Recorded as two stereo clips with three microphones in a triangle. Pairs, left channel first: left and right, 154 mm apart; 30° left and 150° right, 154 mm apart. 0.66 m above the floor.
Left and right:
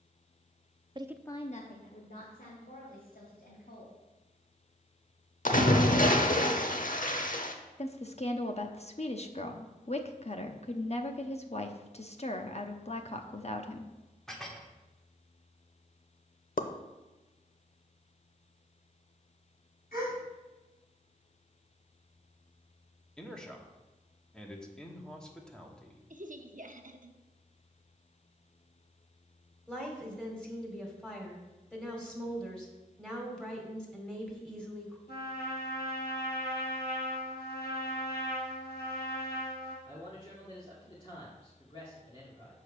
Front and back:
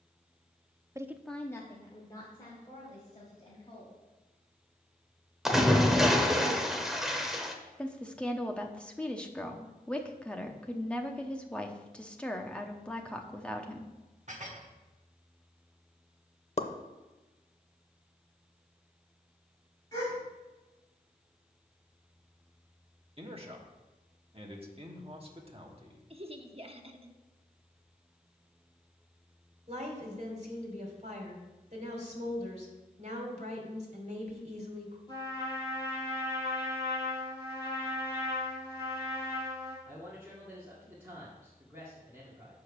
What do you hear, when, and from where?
0.9 s a woman speaking: 100° right, 0.6 m; by 3.9 s 95° left, 4 m
5.5 s a splash: 120° left, 0.9 m
7.8 s a woman speaking: 110° left, 0.8 m
14.3 s dishes clattering: 175° left, 1.1 m
16.6 s a pop: 70° left, 0.7 m
19.9 s a gasp: 100° left, 4.5 m
23.2 s a man speaking: 175° left, 1.4 m
26.1 s a woman speaking: 105° right, 0.9 m
29.7 s a woman speaking: 175° left, 2.5 m
35.1 s a trumpet: 95° left, 4 m
39.9 s a man speaking: 140° left, 1.9 m